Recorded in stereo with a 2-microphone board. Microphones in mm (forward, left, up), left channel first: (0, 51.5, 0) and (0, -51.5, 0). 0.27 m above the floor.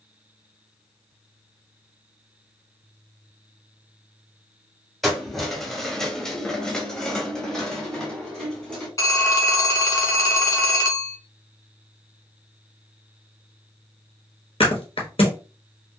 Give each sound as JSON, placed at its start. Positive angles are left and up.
{"t": 5.0, "sound": "keys jangling", "side_deg": 0, "distance_m": 0.9}
{"t": 9.0, "sound": "a phone ringing", "side_deg": 35, "distance_m": 0.8}
{"t": 14.6, "sound": "a thud", "side_deg": 80, "distance_m": 1.3}